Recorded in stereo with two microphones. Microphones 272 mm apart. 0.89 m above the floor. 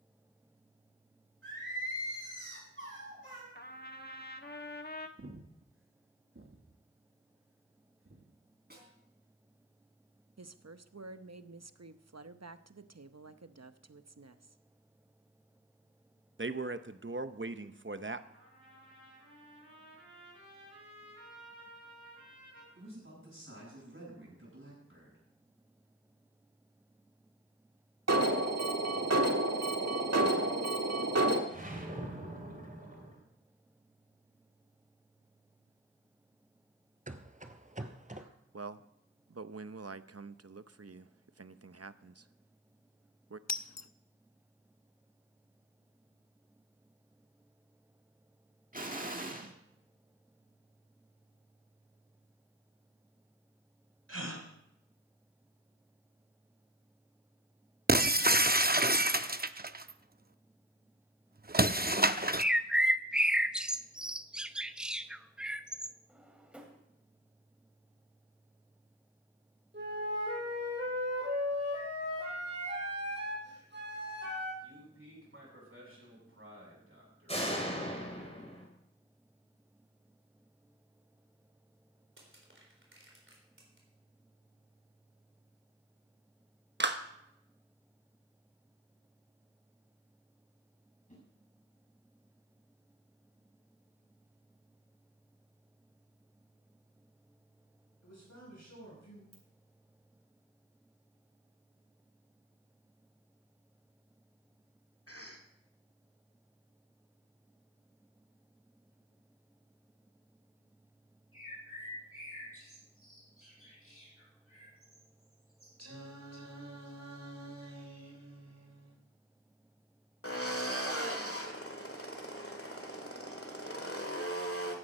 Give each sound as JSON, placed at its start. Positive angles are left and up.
{"t": 1.4, "sound": "singing", "side_deg": -45, "distance_m": 9.0}
{"t": 3.5, "sound": "a trumpet", "side_deg": 35, "distance_m": 1.2}
{"t": 5.2, "sound": "breathing", "side_deg": -50, "distance_m": 1.5}
{"t": 8.7, "sound": "a snare drum", "side_deg": -35, "distance_m": 4.0}
{"t": 10.4, "sound": "a woman speaking", "side_deg": -70, "distance_m": 0.8}
{"t": 16.4, "sound": "a man speaking", "side_deg": -45, "distance_m": 0.8}
{"t": 18.3, "sound": "a trumpet", "side_deg": 45, "distance_m": 8.5}
{"t": 22.7, "sound": "a man speaking", "side_deg": -50, "distance_m": 9.0}
{"t": 28.1, "sound": "an alarm", "side_deg": -65, "distance_m": 1.5}
{"t": 31.5, "sound": "a whoosh", "side_deg": -30, "distance_m": 2.5}
{"t": 37.1, "sound": "running footsteps", "side_deg": -30, "distance_m": 1.0}
{"t": 38.5, "sound": "a man speaking", "side_deg": -60, "distance_m": 0.6}
{"t": 43.5, "sound": "breaking glass", "side_deg": 70, "distance_m": 0.5}
{"t": 48.7, "sound": "an explosion", "side_deg": -30, "distance_m": 1.6}
{"t": 54.1, "sound": "a gasp", "side_deg": -65, "distance_m": 2.0}
{"t": 57.9, "sound": "breaking glass", "side_deg": -35, "distance_m": 0.5}
{"t": 62.4, "sound": "a bird", "side_deg": -5, "distance_m": 0.6}
{"t": 66.1, "sound": "a drawer", "side_deg": -5, "distance_m": 2.5}
{"t": 69.7, "sound": "a flute", "side_deg": -40, "distance_m": 5.0}
{"t": 74.6, "sound": "a man speaking", "side_deg": -50, "distance_m": 9.0}
{"t": 77.3, "sound": "a door slam", "side_deg": 20, "distance_m": 3.0}
{"t": 82.2, "sound": "crushing", "side_deg": -50, "distance_m": 4.0}
{"t": 86.8, "sound": "a clap", "side_deg": -40, "distance_m": 1.1}
{"t": 91.1, "sound": "a whoosh", "side_deg": 25, "distance_m": 6.0}
{"t": 98.0, "sound": "a man speaking", "side_deg": 80, "distance_m": 6.0}
{"t": 99.3, "sound": "a ringtone", "side_deg": -60, "distance_m": 5.5}
{"t": 105.1, "sound": "a cough", "side_deg": 55, "distance_m": 2.5}
{"t": 111.3, "sound": "a bird", "side_deg": 50, "distance_m": 7.0}
{"t": 115.8, "sound": "singing", "side_deg": -70, "distance_m": 3.0}
{"t": 120.2, "sound": "a drill", "side_deg": 55, "distance_m": 2.0}